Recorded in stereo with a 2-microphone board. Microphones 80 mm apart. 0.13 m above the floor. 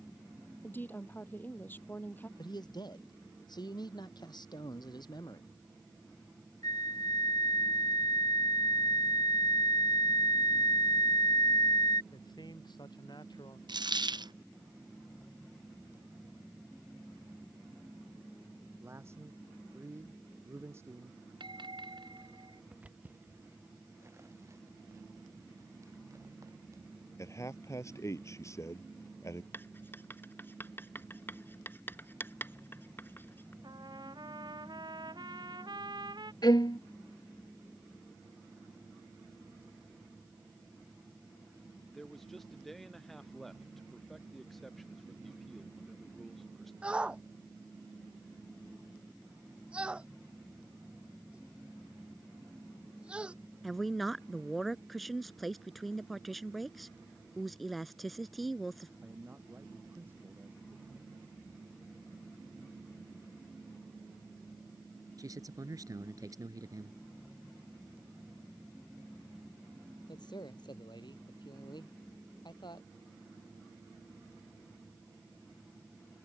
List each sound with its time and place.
0.6 s a woman speaking: 25° left (ahead or behind)
2.4 s a man speaking: 65° left (ahead or behind)
6.6 s a flute: 55° left (ahead or behind)
12.1 s a man speaking: 65° left (ahead or behind)
13.7 s a dropped coin: 70° right (ahead or behind)
18.8 s a man speaking: 35° right (ahead or behind)
21.4 s a bell: 80° right
22.7 s footsteps: 15° right (ahead or behind); by 26.8 s 45° right (ahead or behind)
27.2 s a man speaking: 40° left (ahead or behind)
29.5 s writing: 30° left (ahead or behind)
33.6 s a trumpet: 65° right (ahead or behind)
36.4 s a violin: 65° left (ahead or behind)
41.9 s a man speaking: centre (ahead or behind)
46.8 s a shout: 10° right (ahead or behind)
53.6 s a woman speaking: centre (ahead or behind)
59.0 s a man speaking: 25° right (ahead or behind)
65.2 s a man speaking: 50° right (ahead or behind)
70.1 s a man speaking: 70° left (ahead or behind)